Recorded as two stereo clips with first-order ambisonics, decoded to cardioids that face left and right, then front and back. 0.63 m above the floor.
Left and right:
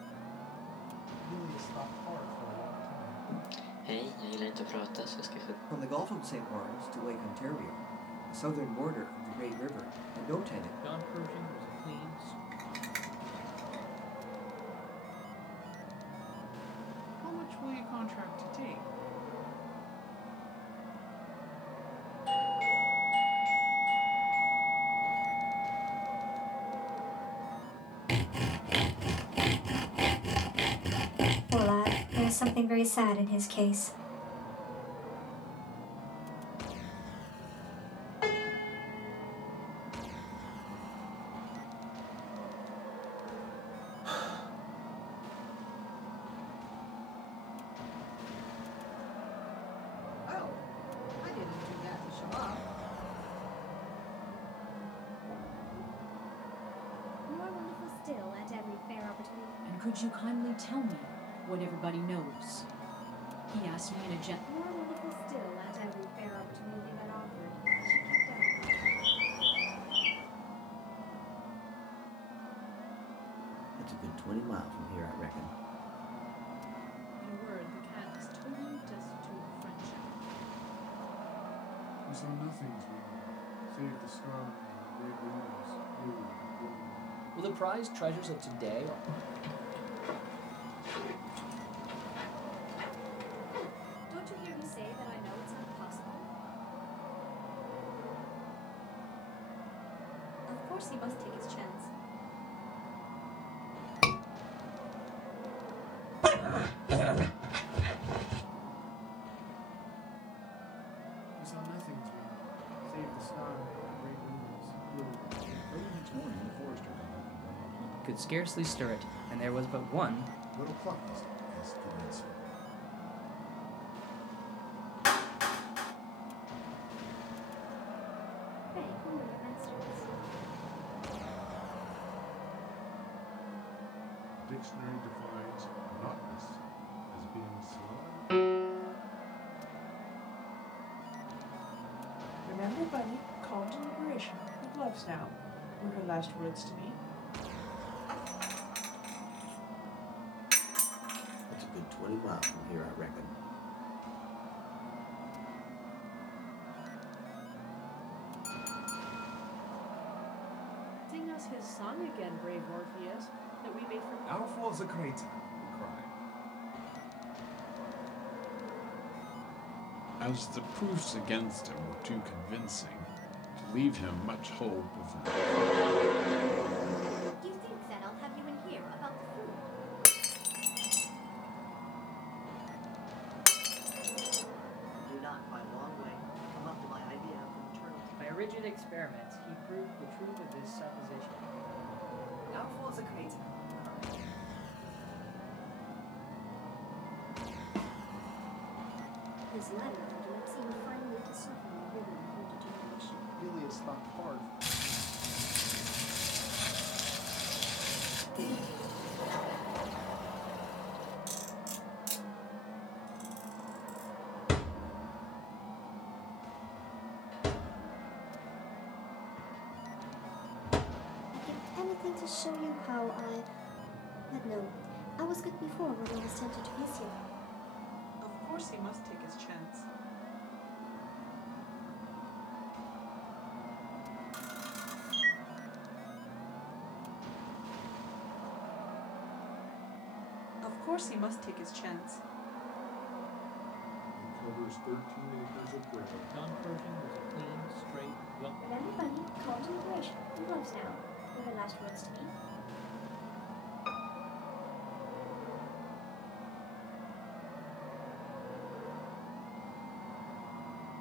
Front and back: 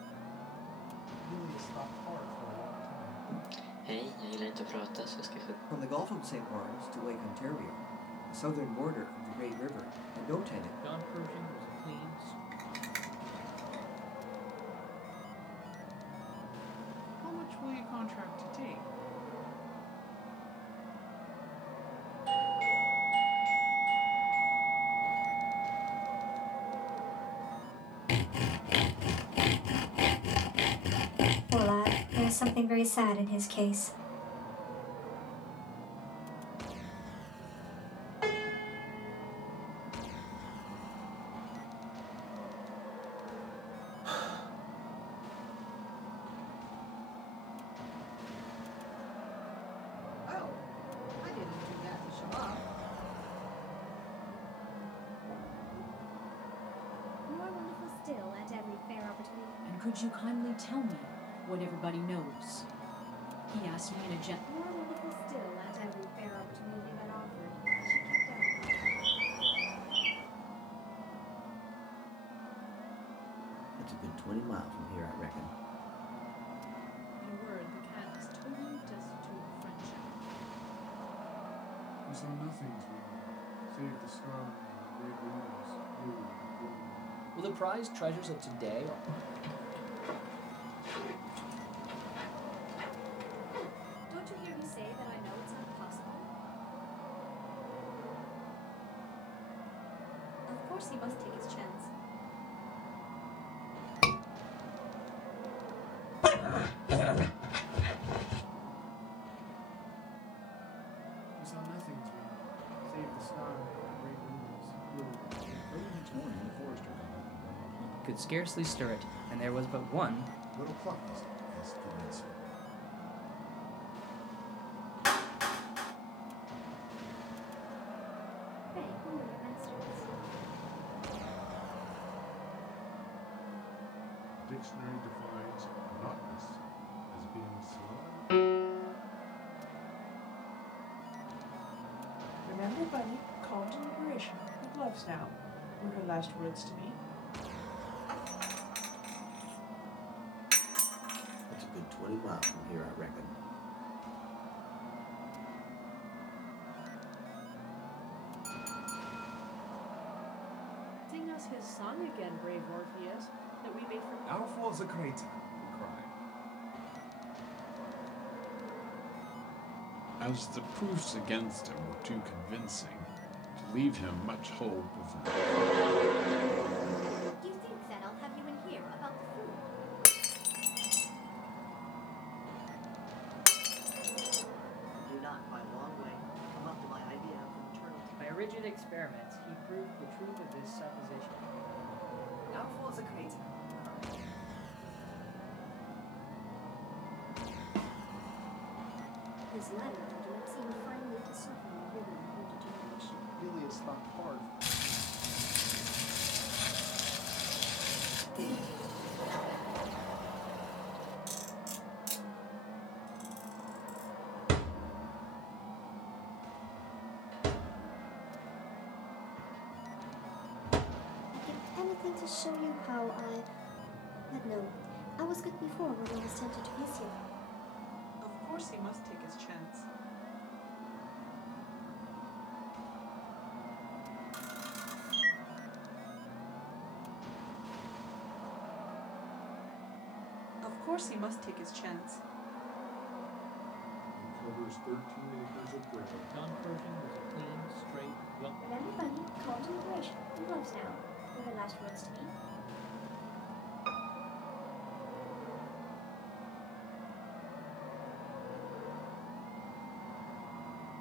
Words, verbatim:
Hej, jag gillar inte att prata så jag ska få... From the Gulf of Saint Lawrence to Lake Ontario, the southern border of the Great River, and no tenant. John Pershing was a clean... How much will you contract to take? Something very sad in his case. Could you kindly tell me what everybody knows? He asked me in a gent- More wonderful still at every fair opportunity that offered. She kept out. It's a good twenty miles from here, I reckon. In a word, the cat is totally destitute of friendship. We saw nothing to him, save the scar and the great windows, blue and golden. Will the prized treasures of today... He must take his chance. We saw nothing to save the sky and the great windows. Early next morning, the forester got up and went on home. Could scarcely stir it, and there was but one little clock, asked the answer. Dictionary defines monotonous as being slow. Remember, Bunny, calm deliberation. The gloves now. Were her last words to me. That's a good twenty miles from here, I reckon. Sing us his song again, brave Orpheus. That we may forget. Now falls the crater, we cried. As the proofs against him were too convincing to leave him much hope of that. Do you think then I'll have you in here about the food? Do not, by a long way, come up to my idea of eternal. By rigid experiments, he proved the truth of this supposition. Now falls the crater. His latter argument seemed finally to soften the rigor of her determination. Julius thought hard. I did anything to show you how I... But no, I was good before when I was tempted to kiss you. Of course he must take his chance. Of course he must take his chance. It covers thirteen acres of ground. John Pershing was a clean, straight, well... Remember, Bunny, calm deliberation. The gloves now. Were her last words to me.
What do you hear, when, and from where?
1.2 s a man speaking: 45° left, 2 m
3.3 s singing: 95° left, 1.0 m
5.7 s a man speaking: 5° right, 0.7 m
10.8 s a man speaking: 130° left, 0.9 m
12.5 s a rattle: 145° right, 2.5 m
17.2 s a woman speaking: 90° right, 0.8 m
22.3 s a doorbell: 155° left, 1.4 m
28.1 s sawing: 10° right, 0.6 m
31.5 s a woman speaking: 40° left, 1.6 m
38.2 s a piano: 95° left, 2.5 m
44.0 s breathing: 150° right, 1.2 m
50.3 s a woman speaking: 110° left, 2 m
53.0 s a splash: 170° right, 1.9 m
57.3 s a woman speaking: 145° right, 0.6 m
59.6 s a woman speaking: 80° right, 1.0 m
64.5 s a woman speaking: 70° left, 1.2 m
67.7 s a bird: 100° left, 1.2 m
73.8 s a man speaking: 80° right, 0.7 m
77.2 s a woman speaking: 35° right, 1.0 m
82.1 s a man speaking: 85° left, 1.7 m
87.3 s a man speaking: 125° right, 0.7 m
89.1 s a zipper: 65° left, 1.8 m
94.1 s a woman speaking: 160° right, 1.7 m
100.5 s a woman speaking: 55° left, 1.7 m
104.0 s a scream: 35° left, 1.6 m
106.2 s a dog barking: 35° right, 0.8 m
111.4 s a man speaking: 110° left, 1.1 m
115.7 s a man speaking: 50° right, 0.7 m
118.0 s a man speaking: 130° right, 0.6 m
120.6 s a man speaking: 120° left, 1.7 m
125.0 s a clap: 70° left, 1.7 m
128.7 s a woman speaking: 105° left, 1.2 m
134.4 s a man speaking: 60° right, 1.2 m
138.3 s a piano: 10° right, 0.6 m
142.5 s a woman speaking: 30° left, 1.6 m
148.1 s a doorbell: 140° right, 2.5 m
151.5 s a man speaking: 110° left, 1.6 m
158.4 s a clink: 100° left, 1.7 m
161.1 s a woman speaking: 145° right, 0.8 m
164.3 s a man speaking: 160° right, 0.8 m
170.2 s a man speaking: 100° left, 0.6 m
175.2 s a whoosh: 155° left, 1.3 m
177.4 s a woman speaking: 60° right, 1.3 m
180.1 s breaking glass: 35° left, 0.5 m
184.9 s a man speaking: 145° right, 1.9 m
188.2 s a man speaking: 135° right, 0.9 m
192.5 s a man speaking: 100° right, 2.0 m
197.8 s a snare drum: 175° right, 0.9 m
199.5 s a woman speaking: 110° right, 1.7 m
203.3 s a man speaking: 40° left, 1.2 m
204.6 s crumpling: 15° left, 1.1 m
208.3 s a toilet flushing: 95° left, 1.3 m
211.3 s cutlery clinking: 120° right, 1.7 m
214.5 s a thud: 155° left, 1.2 m
221.3 s a woman speaking: 45° left, 1.1 m
228.2 s a woman speaking: 115° right, 1.8 m
234.3 s a camera shutter: 155° right, 2 m
240.6 s a woman speaking: 135° left, 1.3 m
244.2 s a man speaking: 110° left, 1.4 m
246.3 s a man speaking: 175° left, 0.7 m
248.6 s a woman speaking: 80° left, 1.8 m
253.9 s a piano: 155° left, 0.5 m